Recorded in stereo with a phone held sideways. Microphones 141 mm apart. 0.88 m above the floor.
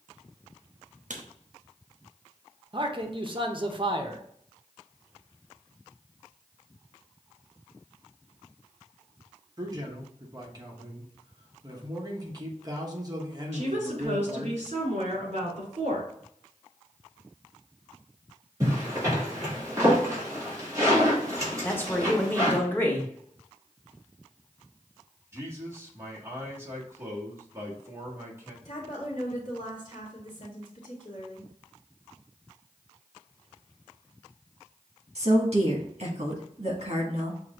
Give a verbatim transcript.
Hearken, you sons of fire. True, General, replied Calhoun. But if Morgan can keep thousands of the enemy... She was supposed to be somewhere about the fort. That's where you and me don't agree. Jesus, my eyes I close, thy form I can't... Tad Butler noted the last half of the sentence particularly. So dear, echoed the Cardinal.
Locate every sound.
1.1 s writing: 65° right (ahead or behind), 1.0 m
2.7 s a man speaking: 40° right (ahead or behind), 0.7 m
9.6 s a man speaking: 30° right (ahead or behind), 1.1 m
13.5 s a woman speaking: 55° right (ahead or behind), 2.5 m
18.6 s a zipper: 25° right (ahead or behind), 2.5 m
21.6 s a man speaking: 15° left (ahead or behind), 1.1 m
25.3 s a man speaking: 20° right (ahead or behind), 1.6 m
28.6 s a woman speaking: 65° left (ahead or behind), 1.5 m
35.1 s a woman speaking: 55° right (ahead or behind), 1.4 m